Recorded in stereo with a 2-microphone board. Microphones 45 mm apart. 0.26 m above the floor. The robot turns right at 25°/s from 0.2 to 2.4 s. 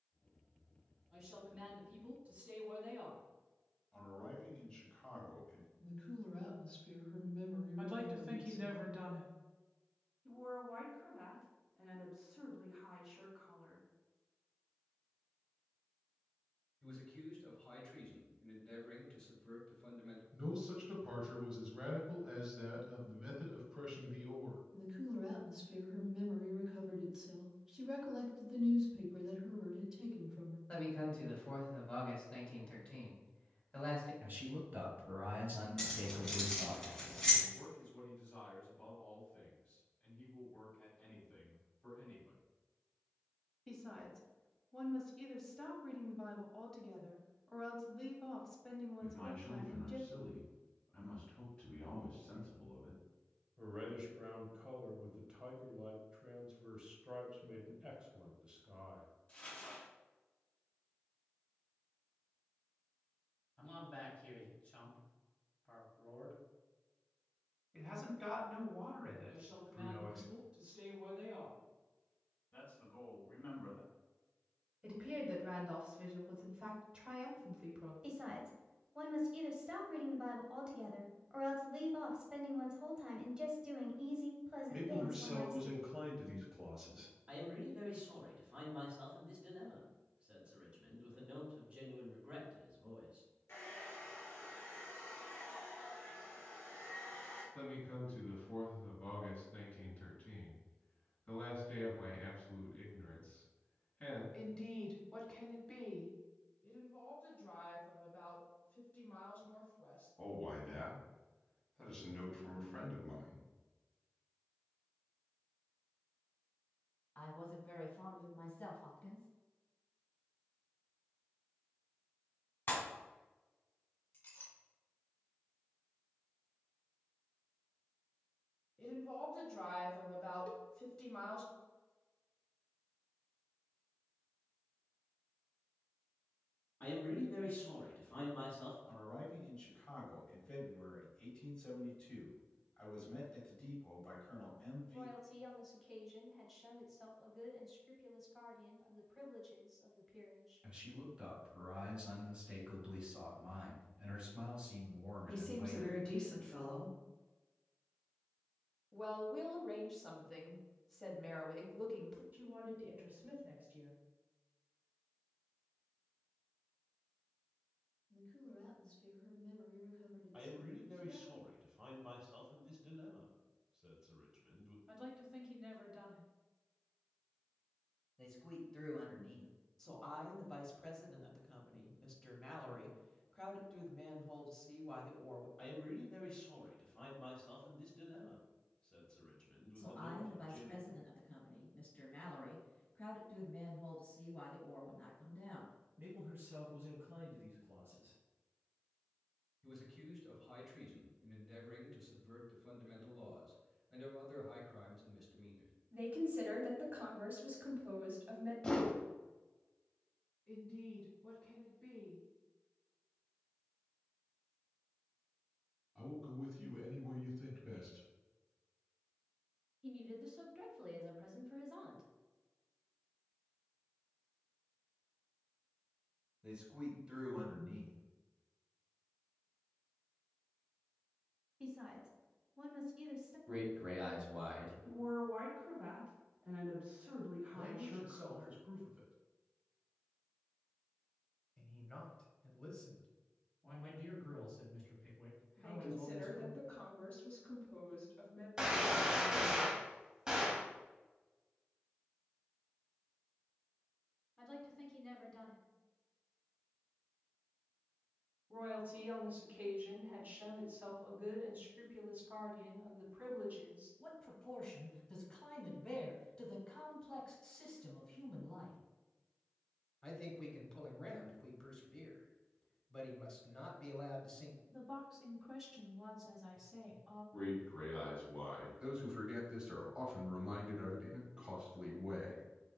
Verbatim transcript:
On arriving in Chicago in The cooler atmosphere her memory I'd like to think he'd never done it. He wore a white cravat and an absurdly high shirt collar. He was accused of high treason in endeavoring to subvert the fundamental. No such departure was as radical as that of the method of crushing the ore. In the cooler atmosphere her memory recovered itself. She recollected the newspaper that Herbert had taken from her. Let me come to the fourth of August, nineteen thirteen. The last day. As she looked up, her eyes unmistakably thought. Work is what he desires above all things, and he will work at anything for anybody. Besides, one must either stop reading the Bible altogether, or else leave off spending one's lifetime in If my children are silly, I must hope to be always sensible of it. A reddish-brown color with the tiger-like transverse stripes made an excellent disguise. Come on back here, you chump, Park roared. It hasn't got no water in it. I shall command Bruno the people to stay where they are. That's the goal. Remember that. It appeared that Randolph's vision was in fact triumphantly pro. Besides, one must either stop reading the Bible altogether, or else leave off spending one's whole time in just doing easy, pleasant Mabel things. Mabel herself was inclined to these clauses. I am really very sorry to find myself in this dilemma, said Sir Richmond, with a note of genuine regret in his voice. Let me come to the fourth of August, nineteen thirteen, the last day of my absolute ignorance, and... Indeed, what can it be? It involved a drive of about fifty miles northwest. Oh, why that? That is a note from a friend of mine. I wasn't very fond of it myself, Hopkins. It involved a drive of about fifty miles. I am really very sorry to find myself... On arriving in Chicago in February eighteen seventy-two, I was met at the depot by Colonel M V Royalty on this occasion had shown itself a good and scrupulous guardian of the privileges of the peerage. As she looked up, her eyes unmistakably sought mine, and her smile seemed warm and inviting. He seems a very decent fellow. Well, we'll arrange something, said Merriwig, looking pleased. She wanted to enter Smith next year. In the cooler atmosphere, her memory recovered itself. I am really very sorry to find myself in this dilemma, said Sir Richmond. With I'd like to think he'd never done it. They squeaked through underneath. So I and the vice president of the company, Mister Mallory, crowded through the manhole to see why the ore... I am really very sorry to find myself in this dilemma, said Sir Richmond. With so I and the vice genuine... president of the company, Mister Mallory, crowded through the manhole to see why the ore would not come down. Mabel herself was inclined to these clauses. He was accused of high treason in endeavoring to subvert the fundamental laws, and of other high crimes and misdemeanors. They considered that the Congress was composed of men. Indeed, what can it be? I will go with you anywhere you think best. He needed the soap dreadfully as a present for his aunt. They squeaked through underneath. Besides, one must either step... Great gray eyes wide. He wore a white cravat and an absurdly high Language shirt itself collar. Was proof of it. And he knocked and listened. Why, my dear girl, said Mister Pickwick, how they considered that the Congress was composed of men... I'd like to think he'd never done it. Royalty on this occasion had shown itself a good and scrupulous guardian of the privileges. What proportion does climate bear to the complex system of human life? I think we can pull him round if we persevere, but he must not be allowed to sink. The box in question was, as I say, of... Great gray eyes wide. Those who forget this are often reminded of it in a costly way.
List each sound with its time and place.
1.1 s a woman speaking: 170° right, 1.8 m; by 3.2 s 135° right, 1.8 m
3.9 s a man speaking: 25° left (ahead or behind), 1.3 m
5.8 s a woman speaking: 25° left (ahead or behind), 1.3 m
7.8 s a woman speaking: 25° right (ahead or behind), 1.2 m
10.2 s a woman speaking: 5° right (ahead or behind), 1.2 m
16.8 s a man speaking: 25° left (ahead or behind), 1.5 m
20.3 s a man speaking: 15° right (ahead or behind), 1.1 m
24.7 s a woman speaking: 10° right (ahead or behind), 1.3 m
30.7 s a man speaking: 30° left (ahead or behind), 1.5 m
34.2 s a man speaking: 50° right (ahead or behind), 1.3 m
35.8 s keys jangling: 15° left (ahead or behind), 1.5 m
37.5 s a man speaking: 35° left (ahead or behind), 1.3 m
43.7 s a woman speaking: 10° left (ahead or behind), 1.0 m
49.0 s a man speaking: 30° left (ahead or behind), 1.4 m
53.6 s a man speaking: 20° right (ahead or behind), 1.0 m
59.3 s crumpling: 30° left (ahead or behind), 1.4 m
63.6 s a man speaking: 40° left (ahead or behind), 1.5 m
67.7 s a man speaking: 5° left (ahead or behind), 1.4 m
69.3 s a woman speaking: 25° right (ahead or behind), 1.7 m
72.5 s a man speaking: 50° left (ahead or behind), 1.9 m
74.8 s a woman speaking: 25° right (ahead or behind), 1.0 m
78.0 s a woman speaking: 20° right (ahead or behind), 1.0 m
84.7 s a man speaking: 10° right (ahead or behind), 1.0 m
87.3 s a man speaking: 30° right (ahead or behind), 1.7 m
93.5 s a hair dryer: 80° left, 1.7 m
97.5 s a man speaking: 40° left (ahead or behind), 1.9 m
104.3 s a woman speaking: 20° left (ahead or behind), 0.9 m
106.6 s a woman speaking: 45° left (ahead or behind), 1.3 m
110.2 s a man speaking: 15° left (ahead or behind), 1.7 m
117.2 s a woman speaking: 45° left (ahead or behind), 1.5 m
122.7 s a pop: 55° left (ahead or behind), 1.0 m
124.1 s a clink: 55° left (ahead or behind), 1.7 m
128.8 s a woman speaking: 20° left (ahead or behind), 1.0 m
130.5 s a cowbell: 35° left (ahead or behind), 0.6 m
136.8 s a man speaking: 50° left (ahead or behind), 1.9 m
138.9 s a man speaking: 30° left (ahead or behind), 1.7 m
144.9 s a woman speaking: centre (ahead or behind), 1.1 m
150.6 s a man speaking: 25° right (ahead or behind), 1.6 m
155.3 s a woman speaking: 20° left (ahead or behind), 1.0 m
158.9 s a woman speaking: 5° left (ahead or behind), 1.0 m
162.3 s a woman speaking: 45° right (ahead or behind), 2.0 m
168.1 s a woman speaking: 25° left (ahead or behind), 1.3 m
170.3 s a man speaking: 15° right (ahead or behind), 0.9 m
174.9 s a woman speaking: 15° right (ahead or behind), 1.0 m
178.2 s a man speaking: 15° left (ahead or behind), 1.2 m
179.8 s a woman speaking: 15° left (ahead or behind), 0.9 m
185.6 s a man speaking: 25° left (ahead or behind), 1.4 m
189.8 s a woman speaking: 40° left (ahead or behind), 1.8 m
196.0 s a man speaking: 50° right (ahead or behind), 1.6 m
199.6 s a man speaking: centre (ahead or behind), 1.4 m
205.9 s a woman speaking: 40° right (ahead or behind), 1.3 m
208.6 s a whoosh: 20° left (ahead or behind), 0.6 m
210.5 s a woman speaking: 25° left (ahead or behind), 2.0 m
215.9 s a man speaking: centre (ahead or behind), 1.9 m
219.8 s a woman speaking: 15° right (ahead or behind), 1.0 m
226.4 s a man speaking: 20° right (ahead or behind), 1.1 m
231.6 s a woman speaking: 15° right (ahead or behind), 1.4 m
233.5 s a man speaking: 25° right (ahead or behind), 1.1 m
234.8 s a woman speaking: 30° right (ahead or behind), 1.2 m
237.5 s a man speaking: 30° right (ahead or behind), 1.3 m
241.6 s a man speaking: 25° left (ahead or behind), 1.0 m
243.6 s a man speaking: 15° left (ahead or behind), 1.9 m
245.6 s a woman speaking: 40° left (ahead or behind), 1.6 m
248.6 s a gunshot: 15° right (ahead or behind), 0.9 m
254.4 s a woman speaking: 20° left (ahead or behind), 0.9 m
258.5 s a woman speaking: 45° right (ahead or behind), 1.6 m
264.0 s a man speaking: 20° left (ahead or behind), 1.1 m
270.0 s a man speaking: 20° left (ahead or behind), 0.9 m
274.7 s a woman speaking: 5° right (ahead or behind), 1.8 m
277.3 s a man speaking: 45° left (ahead or behind), 1.7 m
278.8 s a man speaking: 20° right (ahead or behind), 1.3 m